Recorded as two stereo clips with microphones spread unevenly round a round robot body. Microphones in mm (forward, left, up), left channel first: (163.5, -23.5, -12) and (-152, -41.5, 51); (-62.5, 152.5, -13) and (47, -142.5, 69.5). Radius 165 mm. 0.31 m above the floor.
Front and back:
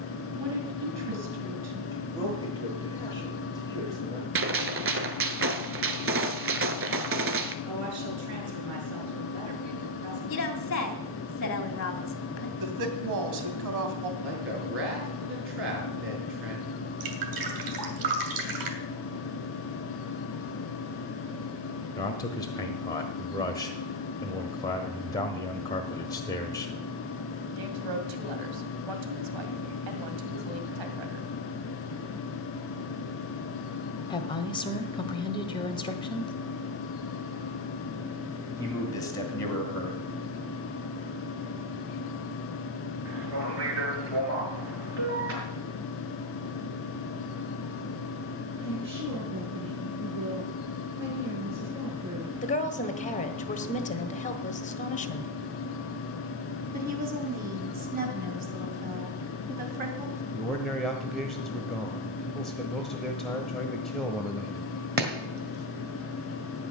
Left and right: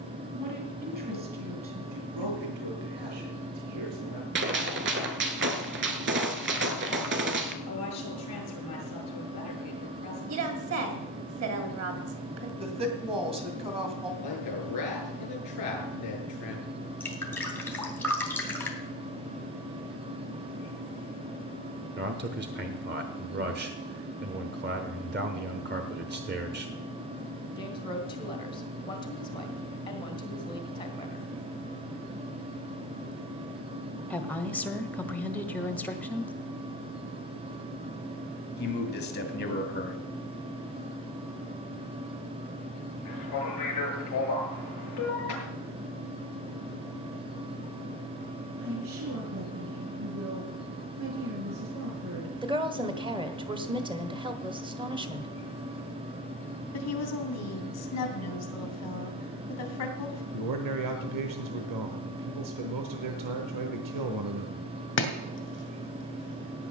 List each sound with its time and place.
0.3 s a woman speaking: 135° right, 4 m
1.9 s a man speaking: 75° right, 8.5 m
4.3 s a gunshot: 125° right, 1.1 m
7.7 s a woman speaking: 140° left, 6.5 m
10.3 s a woman speaking: 25° right, 2.5 m
12.6 s a woman speaking: 150° right, 3 m
14.2 s a man speaking: 130° left, 6 m
17.0 s dripping: 175° right, 2.5 m
22.0 s a man speaking: 20° right, 1.3 m
27.6 s a woman speaking: 175° left, 2.5 m
34.1 s a woman speaking: 50° left, 1.2 m
38.6 s a man speaking: 75° left, 2.5 m
43.0 s a man speaking: 135° left, 6.5 m
48.6 s a woman speaking: 100° right, 4.5 m
52.4 s a woman speaking: 15° left, 1.3 m
56.7 s a woman speaking: 115° left, 2.5 m
60.3 s a man speaking: 75° right, 1.2 m
65.0 s chopping: 120° left, 2 m